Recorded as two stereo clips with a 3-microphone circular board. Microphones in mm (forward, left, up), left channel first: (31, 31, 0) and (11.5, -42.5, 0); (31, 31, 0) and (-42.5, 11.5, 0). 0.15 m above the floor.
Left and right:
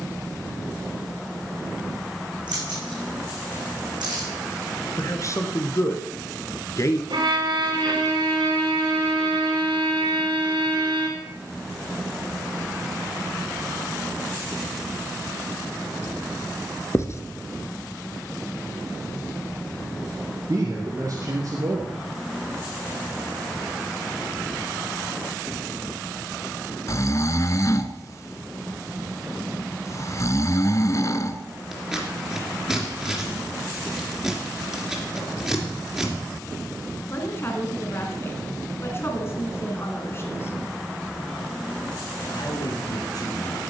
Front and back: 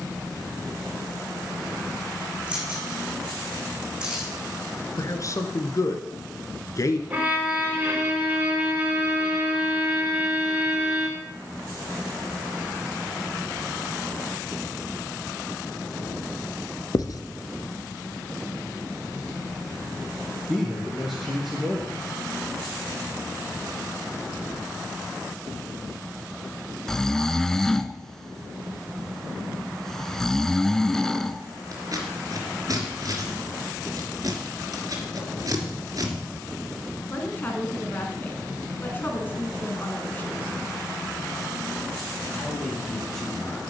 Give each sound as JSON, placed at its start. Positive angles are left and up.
{"t": 2.5, "sound": "keys jangling", "azimuth_deg": -90, "distance_m": 6.5}
{"t": 5.0, "sound": "a man speaking", "azimuth_deg": 40, "distance_m": 1.6}
{"t": 7.1, "sound": "a violin", "azimuth_deg": -100, "distance_m": 3.0}
{"t": 16.9, "sound": "writing", "azimuth_deg": 30, "distance_m": 1.0}
{"t": 20.5, "sound": "a man speaking", "azimuth_deg": -80, "distance_m": 2.0}
{"t": 26.9, "sound": "snoring", "azimuth_deg": 95, "distance_m": 0.6}
{"t": 31.7, "sound": "scissors", "azimuth_deg": 170, "distance_m": 3.0}
{"t": 37.1, "sound": "a woman speaking", "azimuth_deg": 60, "distance_m": 1.9}
{"t": 42.3, "sound": "a man speaking", "azimuth_deg": 100, "distance_m": 3.5}